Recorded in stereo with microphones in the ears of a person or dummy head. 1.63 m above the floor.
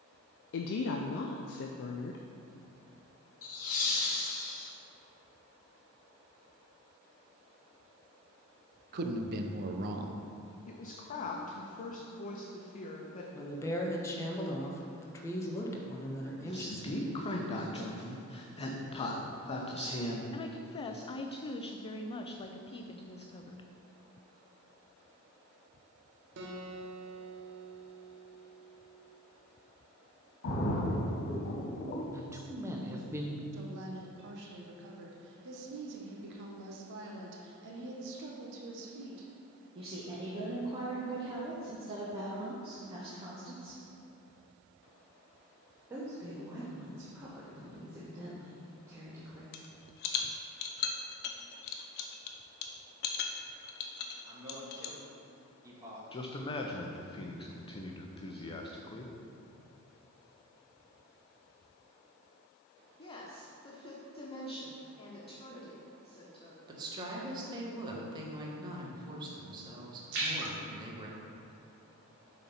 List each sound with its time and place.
0.5 s a woman speaking: 65° left (ahead or behind), 0.5 m
3.4 s laughter: 60° left (ahead or behind), 1.8 m
8.9 s a man speaking: 45° right (ahead or behind), 0.8 m
10.7 s a woman speaking: 35° left (ahead or behind), 0.9 m
13.3 s a woman speaking: 30° left (ahead or behind), 1.0 m
16.4 s a man speaking: 25° left (ahead or behind), 0.9 m
20.3 s a woman speaking: 25° left (ahead or behind), 0.5 m
26.4 s a guitar: 75° right (ahead or behind), 1.2 m
30.4 s a splash: 45° left (ahead or behind), 1.5 m
32.1 s a man speaking: 25° right (ahead or behind), 0.9 m
33.5 s a woman speaking: 75° right (ahead or behind), 1.1 m
39.8 s a woman speaking: 35° right (ahead or behind), 1.0 m
45.9 s a woman speaking: 20° right (ahead or behind), 0.7 m
49.5 s a rattle: 65° left (ahead or behind), 0.6 m
54.2 s a man speaking: 10° right (ahead or behind), 2 m
56.1 s a man speaking: 20° left (ahead or behind), 0.7 m
63.0 s a woman speaking: 20° left (ahead or behind), 1.3 m
66.7 s a woman speaking: 15° right (ahead or behind), 1.5 m
70.1 s a splash: 70° right (ahead or behind), 1.9 m